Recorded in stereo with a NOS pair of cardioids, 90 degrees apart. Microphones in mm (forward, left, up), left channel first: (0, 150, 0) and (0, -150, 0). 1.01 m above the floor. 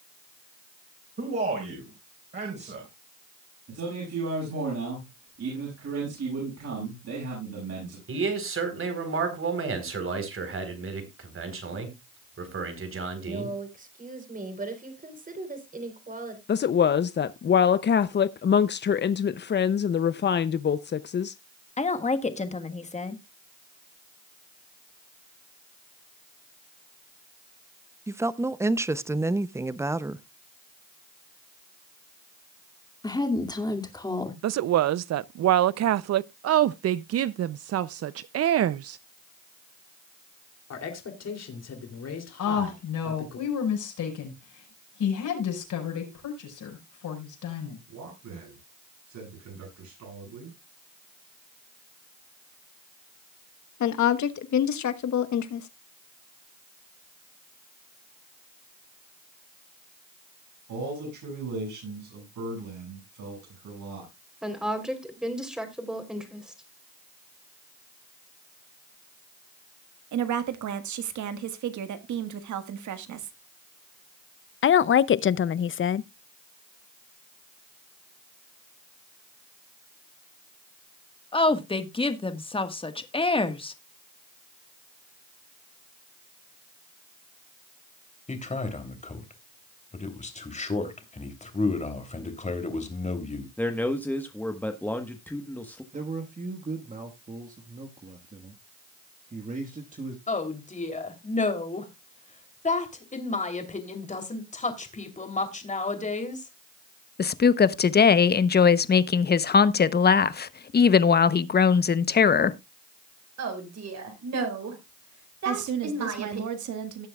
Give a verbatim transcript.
Who are you? Answer. It's only a few hours more now. Even if Kerensky wouldn't come, they haven't the men to... He is certainly a remarkable man, Sir Leicester had admitted conventionally, referring to John Dee. Oh, excuse me, but if you consider this inequality... Thus it was that, while a Catholic, amongst her intimate friends and the refined of both sexes... I don't like it, gentlemen, he said. He felt no interest in anything about her. I hadn't time to call. Thus it was that, while a Catholic... Oh, they give themselves such airs! Our expectations had been raised high. Ah, no, we were mistaken. He had discovered a purchaser for his diamond. What then? Said the conductor stolidly. An object of indestructible interest. All the tribulations of Birdland fell to her lot. An object of indestructible interest. In a rapid glance, she scanned his figure that beamed with health and freshness. I don't like it, gentlemen, he said. Oh, they give themselves such airs! He tried on the coat, but it was too short, and he threw it off and declared it was no use. Their noses were but longitudinal sl- There were a few good mouthfuls of milk left in it. He raised it to his... Oh dear, no. That, in my opinion, doesn't touch people much nowadays. The spook of today enjoys making his haunted laugh, even while he groans in terror. Oh dear, no. That, as soon as this, my lord said unto me...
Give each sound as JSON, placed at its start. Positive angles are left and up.
{"t": 1.2, "sound": "a man speaking", "azimuth_deg": -35, "distance_m": 5.0}
{"t": 3.7, "sound": "a man speaking", "azimuth_deg": -50, "distance_m": 7.5}
{"t": 8.1, "sound": "a man speaking", "azimuth_deg": -45, "distance_m": 4.0}
{"t": 13.2, "sound": "a woman speaking", "azimuth_deg": -25, "distance_m": 4.0}
{"t": 16.5, "sound": "a woman speaking", "azimuth_deg": 35, "distance_m": 0.6}
{"t": 21.8, "sound": "a woman speaking", "azimuth_deg": 25, "distance_m": 1.4}
{"t": 28.1, "sound": "a woman speaking", "azimuth_deg": -10, "distance_m": 0.6}
{"t": 33.0, "sound": "a woman speaking", "azimuth_deg": 15, "distance_m": 2.5}
{"t": 34.4, "sound": "a woman speaking", "azimuth_deg": -60, "distance_m": 0.6}
{"t": 36.4, "sound": "a woman speaking", "azimuth_deg": -50, "distance_m": 0.5}
{"t": 40.7, "sound": "a man speaking", "azimuth_deg": 55, "distance_m": 3.0}
{"t": 42.4, "sound": "a woman speaking", "azimuth_deg": 70, "distance_m": 5.5}
{"t": 47.9, "sound": "a man speaking", "azimuth_deg": -65, "distance_m": 9.0}
{"t": 53.8, "sound": "a woman speaking", "azimuth_deg": 65, "distance_m": 1.2}
{"t": 60.7, "sound": "a man speaking", "azimuth_deg": -70, "distance_m": 7.5}
{"t": 64.4, "sound": "a woman speaking", "azimuth_deg": 0, "distance_m": 3.5}
{"t": 70.1, "sound": "a woman speaking", "azimuth_deg": -70, "distance_m": 1.6}
{"t": 74.6, "sound": "a woman speaking", "azimuth_deg": 40, "distance_m": 0.6}
{"t": 81.3, "sound": "a woman speaking", "azimuth_deg": 15, "distance_m": 1.5}
{"t": 88.3, "sound": "a man speaking", "azimuth_deg": 25, "distance_m": 3.0}
{"t": 93.6, "sound": "a man speaking", "azimuth_deg": 5, "distance_m": 1.2}
{"t": 95.9, "sound": "a man speaking", "azimuth_deg": -25, "distance_m": 1.5}
{"t": 100.3, "sound": "a woman speaking", "azimuth_deg": 25, "distance_m": 3.0}
{"t": 107.2, "sound": "a woman speaking", "azimuth_deg": 30, "distance_m": 0.8}
{"t": 113.4, "sound": "a woman speaking", "azimuth_deg": -55, "distance_m": 5.0}
{"t": 115.5, "sound": "a woman speaking", "azimuth_deg": -70, "distance_m": 1.8}